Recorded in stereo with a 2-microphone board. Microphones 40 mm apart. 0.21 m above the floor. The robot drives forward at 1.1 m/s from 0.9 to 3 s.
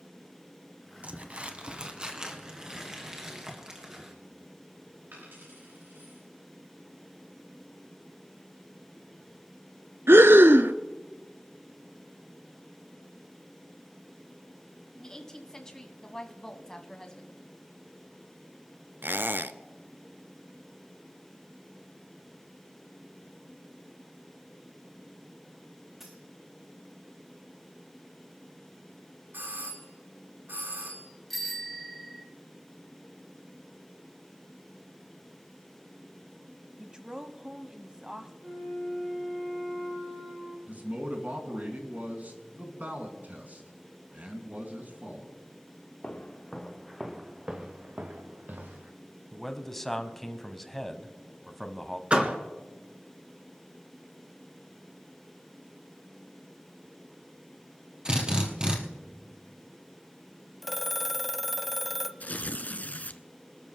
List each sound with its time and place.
1.0 s crumpling: 35° right (ahead or behind), 1.1 m; by 4.1 s 15° right (ahead or behind), 2.5 m
5.1 s a dropped coin: 60° right (ahead or behind), 8.5 m
10.1 s breathing: 80° right, 0.7 m
15.0 s a woman speaking: 20° left (ahead or behind), 1.3 m
19.0 s a squeak: 65° right (ahead or behind), 0.6 m
26.0 s a dropped coin: 10° right (ahead or behind), 5.5 m
29.3 s a doorbell: 65° right (ahead or behind), 4 m
31.3 s a bicycle bell: centre (ahead or behind), 3 m
36.8 s a woman speaking: 20° right (ahead or behind), 1.0 m
38.4 s a flute: 20° right (ahead or behind), 5.5 m
40.7 s a man speaking: 45° right (ahead or behind), 2.5 m
46.0 s footsteps: 30° left (ahead or behind), 1.8 m; by 48.9 s 60° right (ahead or behind), 2.5 m
49.3 s a man speaking: 10° left (ahead or behind), 1.1 m
52.1 s a door slam: 30° right (ahead or behind), 1.8 m
58.0 s a drill: 20° right (ahead or behind), 3 m
60.6 s a phone ringing: 5° left (ahead or behind), 0.7 m
62.2 s tearing paper: 45° left (ahead or behind), 0.7 m